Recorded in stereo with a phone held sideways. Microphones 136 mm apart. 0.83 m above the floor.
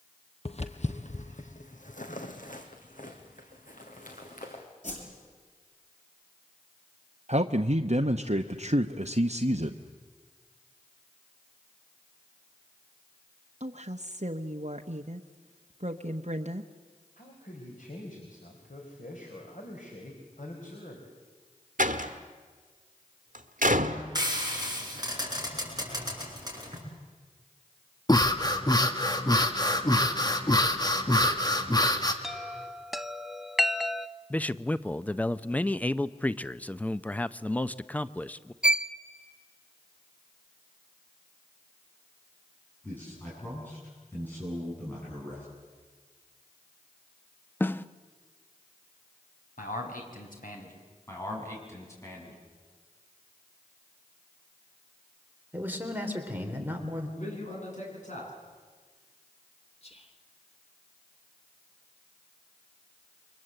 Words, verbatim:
How can he demonstrate the truth as he sees it? Oh, how silly you are, Edith, broke in Brenda. How could he change himself to a fish or other shape unobserved? Bishop Whipple developed many able preachers, of whom perhaps the most accomplished... This I promised, and so the matter rests. My arm ached and expanded. My arm ached and expanded. It was soon ascertained that not more than... Will you undertake the task?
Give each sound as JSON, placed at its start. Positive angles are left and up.
{"t": 0.5, "sound": "footsteps", "side_deg": 50, "distance_m": 1.3}
{"t": 4.8, "sound": "a whoosh", "side_deg": 55, "distance_m": 6.5}
{"t": 7.3, "sound": "a man speaking", "side_deg": -55, "distance_m": 0.8}
{"t": 13.6, "sound": "a woman speaking", "side_deg": -55, "distance_m": 0.9}
{"t": 17.2, "sound": "a man speaking", "side_deg": 70, "distance_m": 4.0}
{"t": 21.8, "sound": "a door slam", "side_deg": -75, "distance_m": 1.2}
{"t": 24.1, "sound": "frying", "side_deg": -30, "distance_m": 7.0}
{"t": 28.1, "sound": "breathing", "side_deg": 30, "distance_m": 1.5}
{"t": 32.2, "sound": "a chime", "side_deg": 0, "distance_m": 0.5}
{"t": 34.3, "sound": "a man speaking", "side_deg": 10, "distance_m": 0.6}
{"t": 38.6, "sound": "a violin", "side_deg": -5, "distance_m": 0.7}
{"t": 42.8, "sound": "a man speaking", "side_deg": 15, "distance_m": 7.0}
{"t": 47.6, "sound": "a snare drum", "side_deg": 15, "distance_m": 0.5}
{"t": 49.6, "sound": "a man speaking", "side_deg": 85, "distance_m": 5.0}
{"t": 51.1, "sound": "a man speaking", "side_deg": 20, "distance_m": 7.0}
{"t": 55.5, "sound": "a man speaking", "side_deg": -15, "distance_m": 3.5}
{"t": 57.2, "sound": "a man speaking", "side_deg": 60, "distance_m": 9.0}
{"t": 59.8, "sound": "whispering", "side_deg": 50, "distance_m": 2.5}